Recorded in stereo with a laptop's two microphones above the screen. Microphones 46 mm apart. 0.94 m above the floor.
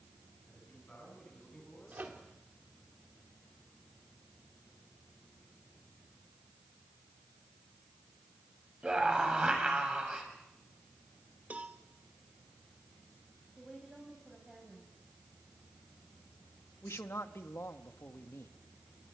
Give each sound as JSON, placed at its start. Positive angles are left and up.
{"t": 0.5, "sound": "a man speaking", "side_deg": 20, "distance_m": 8.5}
{"t": 1.9, "sound": "a microwave", "side_deg": -45, "distance_m": 2.5}
{"t": 8.8, "sound": "a scream", "side_deg": -20, "distance_m": 6.0}
{"t": 11.5, "sound": "a cowbell", "side_deg": -35, "distance_m": 1.4}
{"t": 13.6, "sound": "a woman speaking", "side_deg": -10, "distance_m": 5.0}
{"t": 16.8, "sound": "a man speaking", "side_deg": 75, "distance_m": 1.1}